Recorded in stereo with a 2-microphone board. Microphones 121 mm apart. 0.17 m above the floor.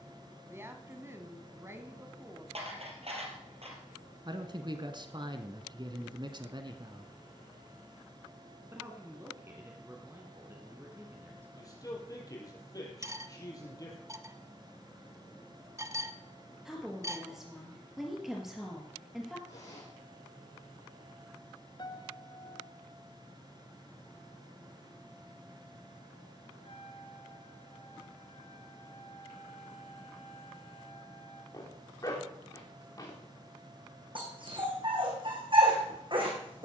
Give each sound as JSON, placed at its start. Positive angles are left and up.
{"t": 0.5, "sound": "a woman speaking", "side_deg": -20, "distance_m": 1.2}
{"t": 2.5, "sound": "dishes clattering", "side_deg": -55, "distance_m": 3.0}
{"t": 4.2, "sound": "a man speaking", "side_deg": -40, "distance_m": 1.5}
{"t": 8.7, "sound": "a man speaking", "side_deg": -20, "distance_m": 1.7}
{"t": 11.6, "sound": "a man speaking", "side_deg": 30, "distance_m": 4.5}
{"t": 13.0, "sound": "cutlery clinking", "side_deg": -25, "distance_m": 0.9}
{"t": 16.6, "sound": "a woman speaking", "side_deg": -5, "distance_m": 4.0}
{"t": 19.5, "sound": "a zipper", "side_deg": 70, "distance_m": 7.0}
{"t": 21.8, "sound": "a piano", "side_deg": 35, "distance_m": 0.9}
{"t": 26.6, "sound": "a trumpet", "side_deg": 55, "distance_m": 2.0}
{"t": 31.5, "sound": "a zipper", "side_deg": 30, "distance_m": 5.5}
{"t": 34.1, "sound": "a dog barking", "side_deg": -45, "distance_m": 4.0}